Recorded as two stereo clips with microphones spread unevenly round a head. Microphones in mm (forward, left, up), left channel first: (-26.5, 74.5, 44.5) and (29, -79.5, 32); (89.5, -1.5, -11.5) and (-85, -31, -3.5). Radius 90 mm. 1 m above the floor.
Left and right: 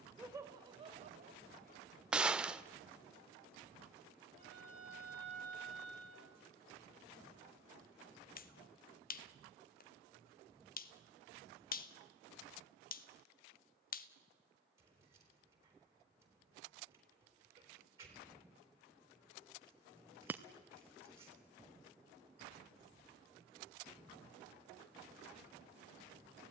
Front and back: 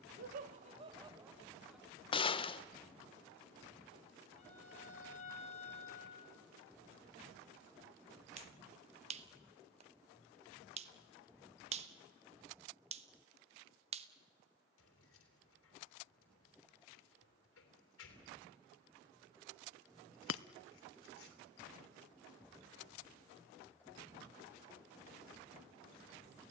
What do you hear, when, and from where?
0.2 s laughter: 145° right, 0.9 m; by 1.9 s 80° right, 1.2 m
2.1 s a gunshot: straight ahead, 0.9 m
4.4 s a violin: 65° left, 5.5 m
8.4 s a finger snap: 135° left, 1.0 m
14.8 s keys jangling: 5° left, 3.5 m
20.3 s breaking glass: 10° left, 0.7 m